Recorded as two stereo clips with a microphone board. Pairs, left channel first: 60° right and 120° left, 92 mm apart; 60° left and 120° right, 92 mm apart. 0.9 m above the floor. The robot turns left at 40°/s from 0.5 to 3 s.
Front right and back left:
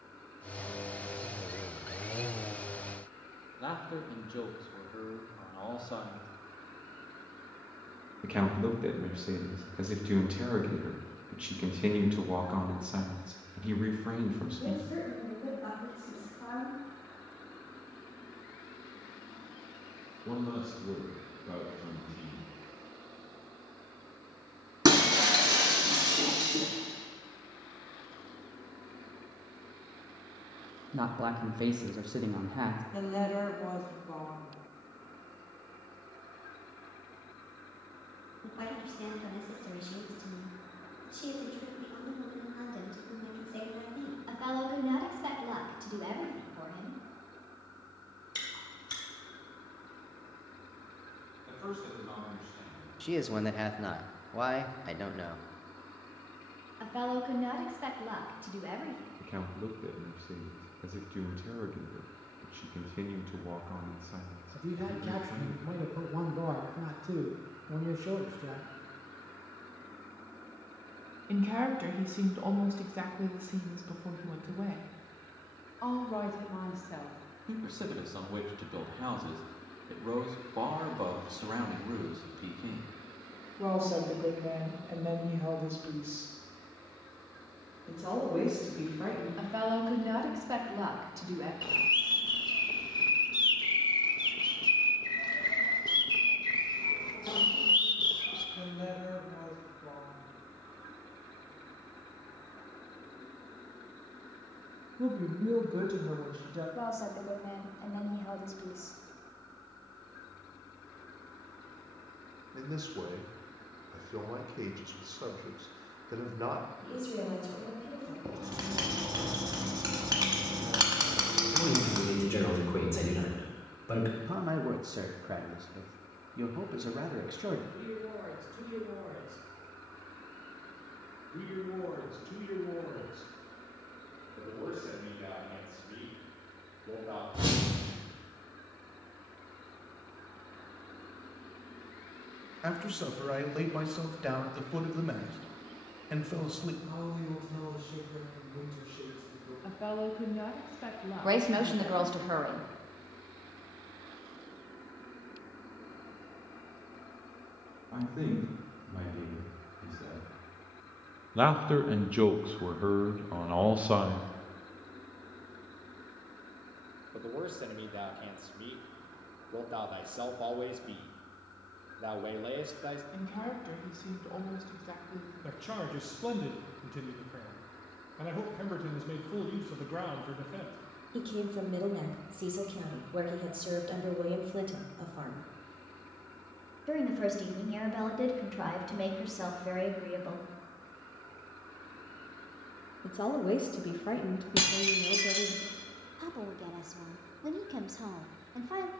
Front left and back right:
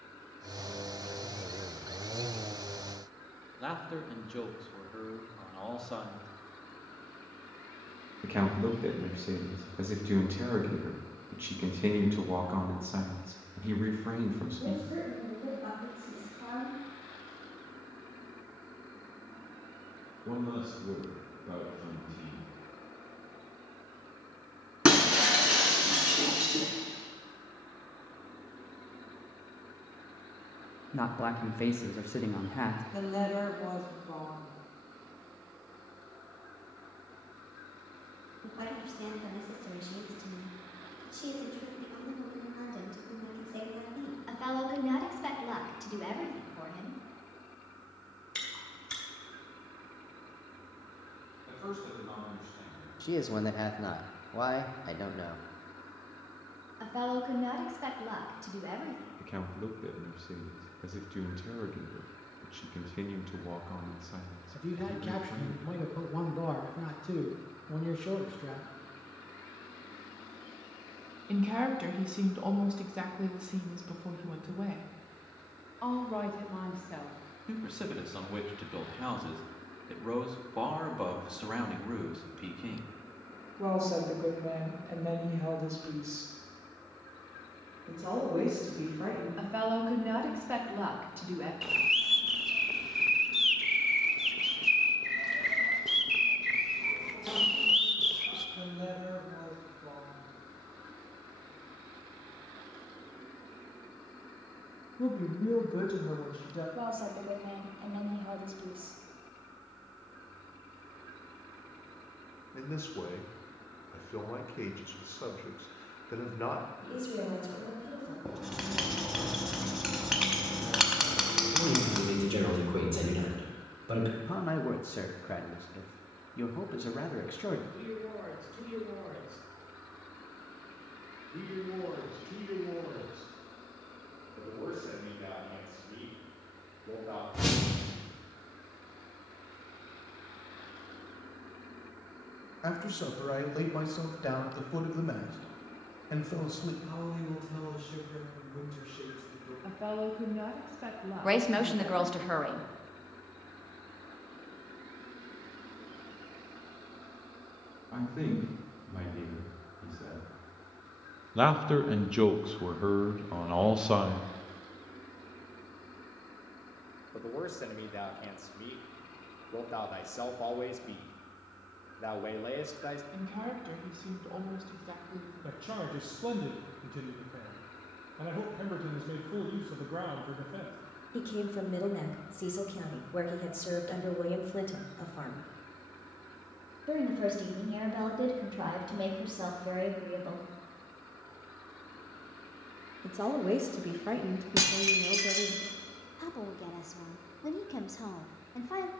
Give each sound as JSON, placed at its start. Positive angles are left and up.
{"t": 3.6, "sound": "a man speaking", "azimuth_deg": -25, "distance_m": 0.9}
{"t": 8.2, "sound": "a man speaking", "azimuth_deg": -170, "distance_m": 1.2}
{"t": 14.6, "sound": "a woman speaking", "azimuth_deg": -110, "distance_m": 3.5}
{"t": 20.2, "sound": "a man speaking", "azimuth_deg": -145, "distance_m": 1.3}
{"t": 24.9, "sound": "breaking glass", "azimuth_deg": 160, "distance_m": 2.0}
{"t": 30.9, "sound": "a man speaking", "azimuth_deg": 115, "distance_m": 0.6}
{"t": 32.9, "sound": "a woman speaking", "azimuth_deg": 5, "distance_m": 1.6}
{"t": 38.4, "sound": "a woman speaking", "azimuth_deg": -85, "distance_m": 4.0}
{"t": 44.3, "sound": "a woman speaking", "azimuth_deg": 150, "distance_m": 2.0}
{"t": 48.4, "sound": "chewing", "azimuth_deg": -20, "distance_m": 1.9}
{"t": 51.5, "sound": "a man speaking", "azimuth_deg": -165, "distance_m": 4.0}
{"t": 53.0, "sound": "a man speaking", "azimuth_deg": 25, "distance_m": 0.6}
{"t": 56.8, "sound": "a woman speaking", "azimuth_deg": -175, "distance_m": 1.3}
{"t": 59.2, "sound": "a man speaking", "azimuth_deg": 155, "distance_m": 0.6}
{"t": 64.5, "sound": "a man speaking", "azimuth_deg": 140, "distance_m": 0.7}
{"t": 71.3, "sound": "a woman speaking", "azimuth_deg": 170, "distance_m": 1.0}
{"t": 75.8, "sound": "a woman speaking", "azimuth_deg": -15, "distance_m": 0.9}
{"t": 77.5, "sound": "a man speaking", "azimuth_deg": 160, "distance_m": 1.1}
{"t": 83.6, "sound": "a woman speaking", "azimuth_deg": -175, "distance_m": 1.9}
{"t": 87.9, "sound": "a woman speaking", "azimuth_deg": -160, "distance_m": 4.0}
{"t": 89.4, "sound": "a woman speaking", "azimuth_deg": 170, "distance_m": 1.4}
{"t": 91.6, "sound": "a bird", "azimuth_deg": -35, "distance_m": 0.5}
{"t": 98.5, "sound": "a woman speaking", "azimuth_deg": -95, "distance_m": 5.0}
{"t": 105.0, "sound": "a woman speaking", "azimuth_deg": 95, "distance_m": 0.9}
{"t": 106.8, "sound": "a woman speaking", "azimuth_deg": -120, "distance_m": 1.0}
{"t": 112.5, "sound": "a man speaking", "azimuth_deg": 110, "distance_m": 0.9}
{"t": 116.8, "sound": "a woman speaking", "azimuth_deg": -95, "distance_m": 4.5}
{"t": 118.2, "sound": "writing", "azimuth_deg": 155, "distance_m": 1.1}
{"t": 121.5, "sound": "a man speaking", "azimuth_deg": -125, "distance_m": 2.0}
{"t": 124.2, "sound": "a man speaking", "azimuth_deg": 115, "distance_m": 0.7}
{"t": 127.7, "sound": "a man speaking", "azimuth_deg": 165, "distance_m": 2.5}
{"t": 131.3, "sound": "a man speaking", "azimuth_deg": -50, "distance_m": 1.8}
{"t": 134.4, "sound": "a man speaking", "azimuth_deg": -175, "distance_m": 2.0}
{"t": 137.3, "sound": "a whoosh", "azimuth_deg": 145, "distance_m": 1.8}
{"t": 142.6, "sound": "a man speaking", "azimuth_deg": 40, "distance_m": 1.0}
{"t": 146.8, "sound": "a man speaking", "azimuth_deg": 145, "distance_m": 3.5}
{"t": 149.6, "sound": "a woman speaking", "azimuth_deg": -100, "distance_m": 0.8}
{"t": 151.2, "sound": "a woman speaking", "azimuth_deg": 150, "distance_m": 0.8}
{"t": 157.9, "sound": "a man speaking", "azimuth_deg": 160, "distance_m": 2.5}
{"t": 161.3, "sound": "a man speaking", "azimuth_deg": 170, "distance_m": 0.5}
{"t": 167.1, "sound": "a man speaking", "azimuth_deg": 115, "distance_m": 0.7}
{"t": 173.1, "sound": "a woman speaking", "azimuth_deg": -95, "distance_m": 1.1}
{"t": 175.4, "sound": "a man speaking", "azimuth_deg": -150, "distance_m": 0.7}
{"t": 181.1, "sound": "a woman speaking", "azimuth_deg": 120, "distance_m": 1.0}
{"t": 186.9, "sound": "a woman speaking", "azimuth_deg": -150, "distance_m": 1.5}
{"t": 193.0, "sound": "a woman speaking", "azimuth_deg": -65, "distance_m": 0.9}
{"t": 194.6, "sound": "dishes clattering", "azimuth_deg": -70, "distance_m": 1.0}
{"t": 196.2, "sound": "a woman speaking", "azimuth_deg": 95, "distance_m": 0.6}